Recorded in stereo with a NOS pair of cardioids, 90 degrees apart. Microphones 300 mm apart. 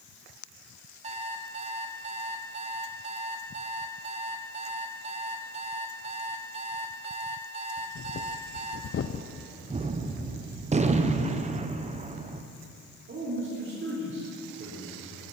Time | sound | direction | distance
1.0 | an alarm clock | 20° right | 1.8 m
7.8 | breathing | 40° left | 0.8 m
9.7 | a gunshot | 25° right | 1.0 m
13.1 | a man speaking | 40° right | 4 m